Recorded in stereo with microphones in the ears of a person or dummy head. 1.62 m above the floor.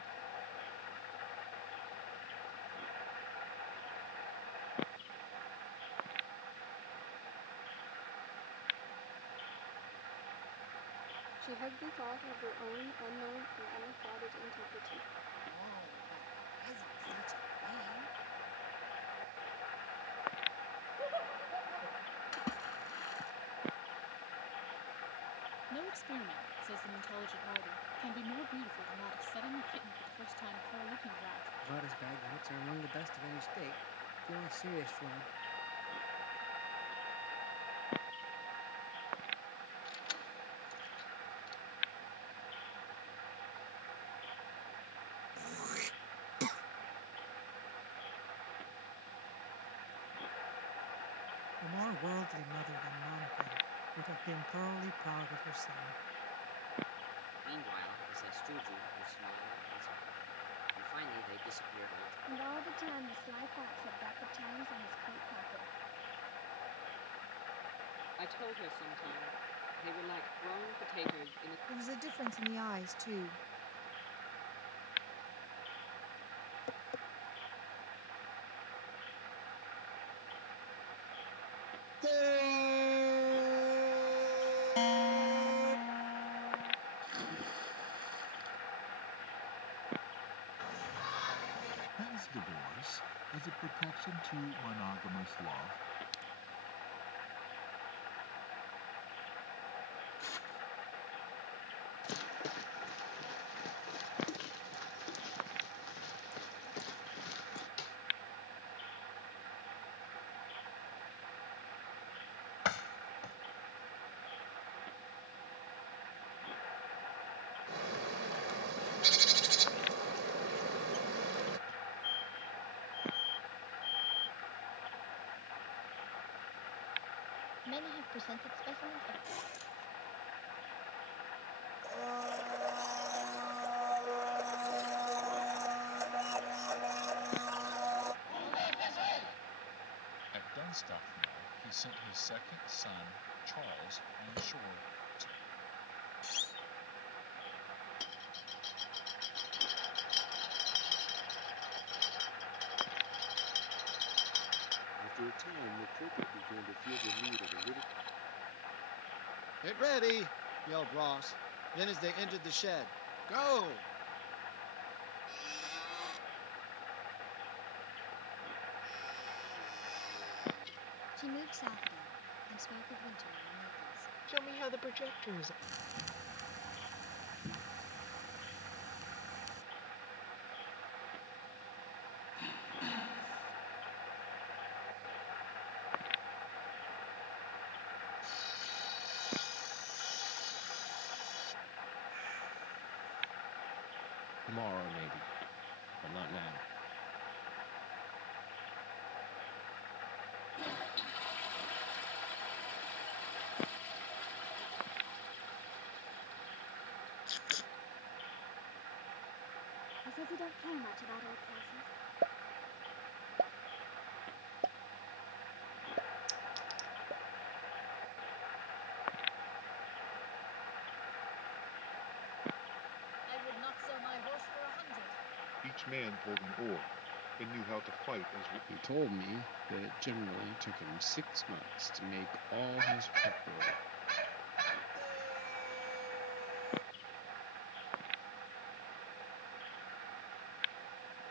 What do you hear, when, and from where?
11.4 s a woman speaking: 20° right (ahead or behind)
15.4 s a woman speaking: 75° right (ahead or behind)
21.0 s laughter: 20° right (ahead or behind)
22.3 s a splash: 20° left (ahead or behind)
25.7 s a woman speaking: 35° left (ahead or behind)
31.6 s a man speaking: 45° left (ahead or behind)
35.4 s a trumpet: 10° right (ahead or behind)
39.9 s keys jangling: 25° left (ahead or behind)
45.4 s throat clearing: 60° right (ahead or behind)
51.6 s a man speaking: 75° right (ahead or behind)
57.4 s a man speaking: 85° right
62.3 s a woman speaking: 25° right (ahead or behind)
68.2 s a woman speaking: 35° left (ahead or behind)
71.7 s a woman speaking: 15° right (ahead or behind)
76.7 s tapping: 55° left (ahead or behind)
82.0 s a shout: 65° right (ahead or behind)
84.8 s a guitar: 45° left (ahead or behind)
87.0 s a splash: 25° right (ahead or behind)
90.6 s singing: 70° left (ahead or behind)
92.0 s a man speaking: 30° left (ahead or behind)
96.1 s a crack: 55° left (ahead or behind)
100.2 s tearing paper: 20° left (ahead or behind)
102.0 s a rattle: 60° left (ahead or behind)
107.8 s a snare drum: 55° left (ahead or behind)
112.7 s a door slam: 70° left (ahead or behind)
117.7 s a bird: 65° right (ahead or behind)
121.7 s a fire alarm: 90° left
127.7 s a woman speaking: 25° left (ahead or behind)
129.2 s a zipper: 40° left (ahead or behind)
131.8 s a blender: 10° right (ahead or behind)
138.2 s a shout: 40° left (ahead or behind)
140.3 s a man speaking: 75° left (ahead or behind)
144.3 s a drawer: 25° right (ahead or behind)
146.2 s a siren: 80° left
148.0 s a rattle: 45° left (ahead or behind)
155.0 s a man speaking: 55° right (ahead or behind)
156.8 s a whoosh: 10° left (ahead or behind)
159.6 s a man speaking: 65° left (ahead or behind)
165.3 s a squeak: 5° right (ahead or behind)
171.2 s a woman speaking: 65° left (ahead or behind)
174.3 s a woman speaking: 10° left (ahead or behind)
175.6 s a thud: 15° right (ahead or behind)
182.4 s throat clearing: 10° left (ahead or behind)
188.2 s sawing: 40° left (ahead or behind)
192.1 s a cat meowing: 65° right (ahead or behind)
194.5 s a man speaking: 25° left (ahead or behind)
200.6 s a toilet flushing: 10° left (ahead or behind)
207.3 s tape being pulled: 80° left
210.1 s a woman speaking: 20° left (ahead or behind)
212.2 s a pop: 55° right (ahead or behind)
216.3 s a clink: 35° right (ahead or behind)
223.3 s a woman speaking: 50° left (ahead or behind)
225.6 s a man speaking: 5° right (ahead or behind)
228.7 s a man speaking: 50° right (ahead or behind)
232.8 s a dog barking: 50° right (ahead or behind)
234.9 s a shout: 45° right (ahead or behind)